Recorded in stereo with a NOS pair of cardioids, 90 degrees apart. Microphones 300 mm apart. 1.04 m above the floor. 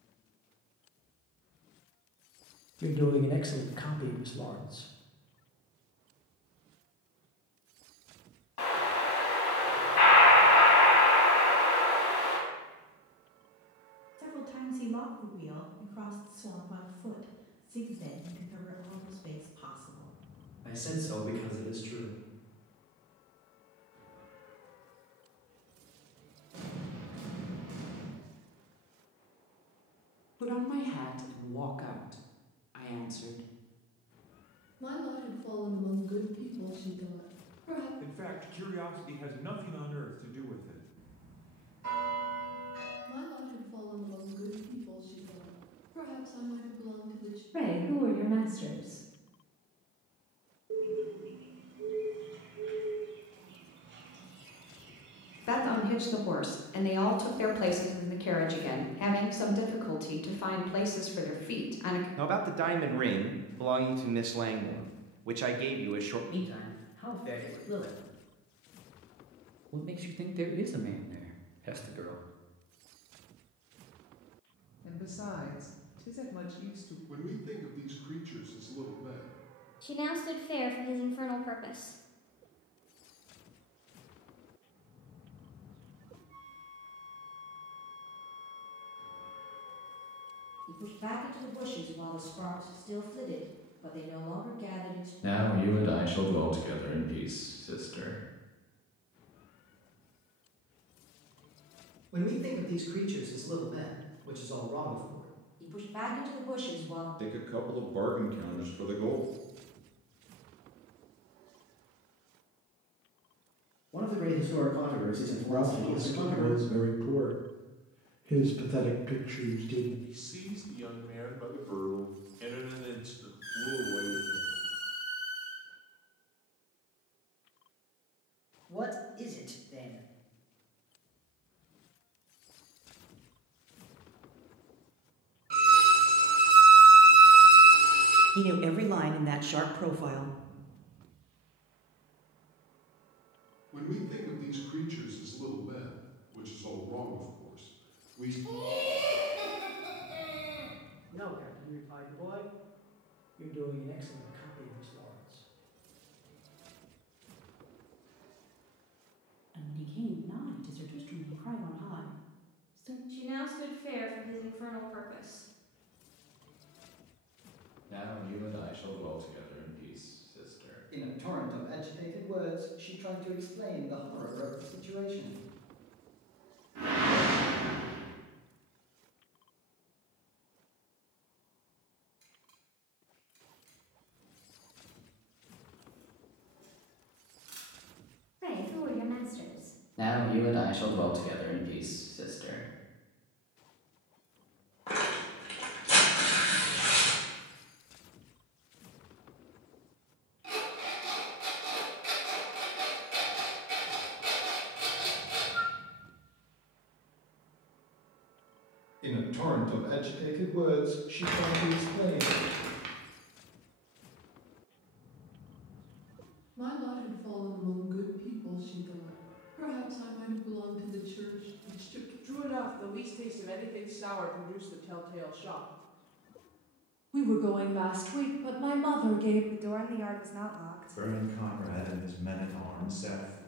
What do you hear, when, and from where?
2.8 s a man speaking: 15° left, 0.6 m
8.6 s an explosion: 55° left, 1.1 m
14.2 s a woman speaking: 15° right, 0.9 m
20.6 s a man speaking: 15° left, 1.9 m
26.5 s an explosion: 50° right, 1.1 m
30.4 s a woman speaking: 60° left, 0.8 m
34.8 s a woman speaking: 30° left, 1.2 m
38.0 s a man speaking: 5° right, 1.0 m
41.0 s a bell: 50° right, 1.8 m
43.1 s a woman speaking: 15° left, 1.5 m
47.5 s a woman speaking: 5° left, 1.1 m
50.7 s a bird: 35° right, 0.5 m
55.5 s a woman speaking: 65° left, 0.9 m
62.2 s a man speaking: 70° right, 0.6 m
66.3 s a man speaking: 40° left, 1.2 m
69.7 s a man speaking: 30° right, 0.6 m
74.8 s a woman speaking: 55° left, 0.5 m
77.1 s a man speaking: 20° right, 1.4 m
79.8 s a woman speaking: 15° left, 0.6 m
86.3 s a flute: 25° right, 1.9 m
90.7 s a woman speaking: 30° left, 1.7 m
95.2 s a man speaking: 45° left, 1.1 m
102.1 s a man speaking: 40° right, 1.7 m
105.6 s a woman speaking: straight ahead, 1.8 m
107.2 s a man speaking: 40° right, 0.7 m
113.9 s a man speaking: 20° left, 1.0 m
115.5 s a man speaking: 10° right, 0.9 m
120.0 s a man speaking: straight ahead, 1.2 m
123.4 s a squeak: 30° left, 1.1 m
128.7 s a man speaking: straight ahead, 1.1 m
135.5 s a violin: 30° right, 0.8 m
138.3 s a man speaking: 30° right, 0.5 m
143.7 s a man speaking: 20° right, 1.8 m
148.4 s laughter: 15° right, 0.8 m
151.1 s a man speaking: 45° right, 1.3 m
153.4 s a man speaking: 15° right, 1.5 m
159.5 s a woman speaking: 20° right, 1.1 m
163.1 s a woman speaking: 10° left, 1.6 m
167.9 s a man speaking: 25° left, 1.5 m
170.9 s a man speaking: 30° right, 1.7 m
176.8 s a whoosh: 60° right, 1.2 m
182.2 s a camera shutter: 35° right, 1.3 m
188.4 s a woman speaking: 10° left, 2.0 m
190.0 s a man speaking: 15° left, 1.3 m
194.9 s tearing paper: 20° left, 1.4 m
200.4 s an alarm clock: 40° right, 1.6 m
205.5 s a flute: 15° right, 1.9 m
209.0 s a man speaking: 50° right, 1.6 m
211.2 s crumpling: 70° right, 0.8 m
216.6 s a woman speaking: 5° left, 2.0 m
222.2 s a woman speaking: 20° right, 1.3 m
227.1 s a woman speaking: 15° right, 0.9 m
229.5 s a woman speaking: 5° right, 0.8 m
231.0 s a man speaking: 25° left, 1.2 m